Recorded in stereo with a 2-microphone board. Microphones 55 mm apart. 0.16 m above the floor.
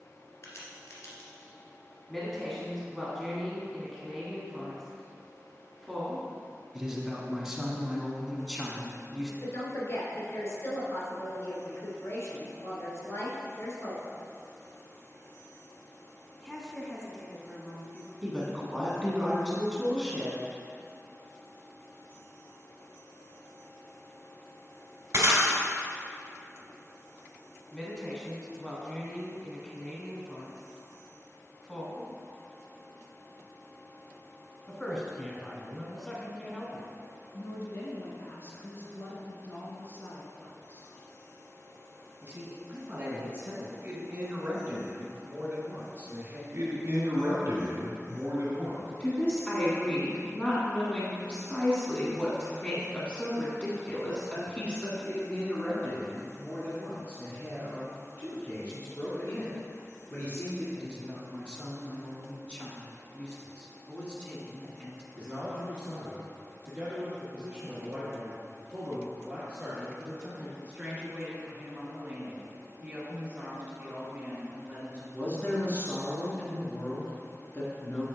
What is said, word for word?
Meditations while journeying in a Canadian forest. four. It is about my son, my only child. You... But don't forget that there is still a possibility of recuperation. While there's life, there's hope. Castor hesitated for a moment. He then quietly drives into a shed. Meditations while journeying in a Canadian forest. four. The first can't hide you, and the second can't help you. Nor did anyone ask who was running in all the side parts. You see, you might have said it interrupted more than once. It interrupted more than once. To this I agree, not knowing precisely what to make of so ridiculous a piece of it interrupted more than once, and had on two occasions wrote it in. But he seemed it is about my son, my only child, Eustace, who was taken and is now to be son, together with the position of white boy, total black sergeant to the time. The stranger waited for him on the lane. He opened his arms to the old man and led him. Was there a sorrow in the world that no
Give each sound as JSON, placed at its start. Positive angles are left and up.
{"t": 0.4, "sound": "a crack", "side_deg": 60, "distance_m": 1.7}
{"t": 2.1, "sound": "a woman speaking", "side_deg": 5, "distance_m": 1.3}
{"t": 6.7, "sound": "a man speaking", "side_deg": -10, "distance_m": 1.1}
{"t": 9.4, "sound": "a woman speaking", "side_deg": 55, "distance_m": 1.7}
{"t": 16.4, "sound": "a woman speaking", "side_deg": 15, "distance_m": 1.2}
{"t": 18.2, "sound": "a woman speaking", "side_deg": -15, "distance_m": 1.5}
{"t": 25.1, "sound": "breaking glass", "side_deg": -60, "distance_m": 1.4}
{"t": 27.7, "sound": "a woman speaking", "side_deg": 15, "distance_m": 1.3}
{"t": 34.7, "sound": "a man speaking", "side_deg": 15, "distance_m": 1.2}
{"t": 37.3, "sound": "a woman speaking", "side_deg": 45, "distance_m": 1.6}
{"t": 42.2, "sound": "a man speaking", "side_deg": -30, "distance_m": 1.3}
{"t": 43.8, "sound": "a man speaking", "side_deg": -35, "distance_m": 1.4}
{"t": 46.5, "sound": "a man speaking", "side_deg": -50, "distance_m": 1.8}
{"t": 49.0, "sound": "a woman speaking", "side_deg": 20, "distance_m": 1.3}
{"t": 55.0, "sound": "a man speaking", "side_deg": 35, "distance_m": 1.3}
{"t": 60.8, "sound": "a man speaking", "side_deg": 20, "distance_m": 1.3}
{"t": 65.2, "sound": "a man speaking", "side_deg": -25, "distance_m": 1.8}
{"t": 70.6, "sound": "a woman speaking", "side_deg": -30, "distance_m": 2.0}
{"t": 75.1, "sound": "a woman speaking", "side_deg": 35, "distance_m": 1.7}